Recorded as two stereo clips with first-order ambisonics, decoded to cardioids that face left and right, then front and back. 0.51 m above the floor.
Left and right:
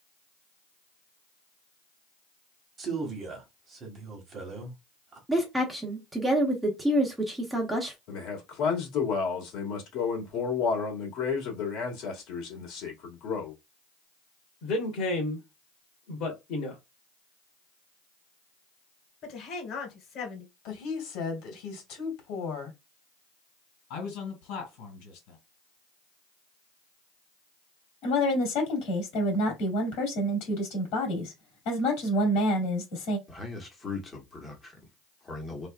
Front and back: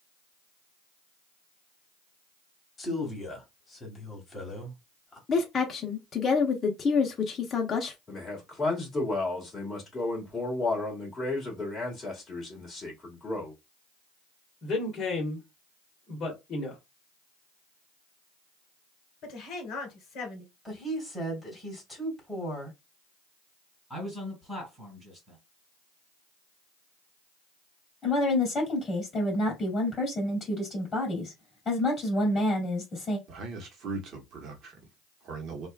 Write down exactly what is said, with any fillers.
Sylvia, said the old fellow. This action, together with the tears which he saw gush, when they have cleansed the wells, they must go and pour water on the graves of their ancestors in the sacred grove. Then came, but enough. But to hang on to seventy. But he said that he's too poor. I was on the platform just then. And whether in the second case there would not be one person in two distinct bodies, as much as one man is the same. The highest fruits of production are in the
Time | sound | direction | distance
2.8 | a man speaking | 60° right | 1.5 m
5.3 | a woman speaking | 15° right | 0.7 m
8.1 | a man speaking | 75° left | 2.0 m
14.6 | a man speaking | 55° left | 1.4 m
19.2 | a woman speaking | 40° left | 2 m
20.6 | a woman speaking | 85° left | 2 m
23.9 | a man speaking | 90° left | 2.5 m
28.0 | a woman speaking | 75° left | 2 m
33.3 | a man speaking | 160° left | 1.1 m